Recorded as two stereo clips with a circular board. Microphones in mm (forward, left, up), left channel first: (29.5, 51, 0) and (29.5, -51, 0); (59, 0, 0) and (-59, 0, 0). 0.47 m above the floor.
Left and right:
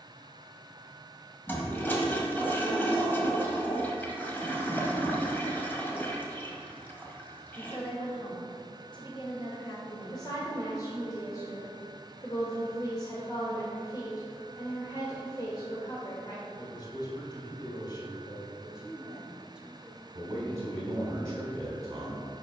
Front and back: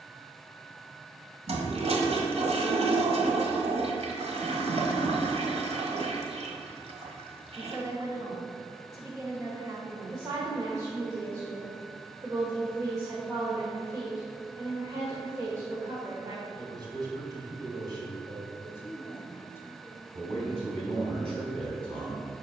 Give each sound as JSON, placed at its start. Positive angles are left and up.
{"t": 1.5, "sound": "a toilet flushing", "azimuth_deg": 160, "distance_m": 1.5}
{"t": 7.6, "sound": "a woman speaking", "azimuth_deg": 125, "distance_m": 2.5}
{"t": 10.1, "sound": "a woman speaking", "azimuth_deg": 125, "distance_m": 1.5}
{"t": 16.5, "sound": "a man speaking", "azimuth_deg": 130, "distance_m": 2.5}
{"t": 18.6, "sound": "a woman speaking", "azimuth_deg": -25, "distance_m": 1.2}
{"t": 20.1, "sound": "a man speaking", "azimuth_deg": -140, "distance_m": 3.0}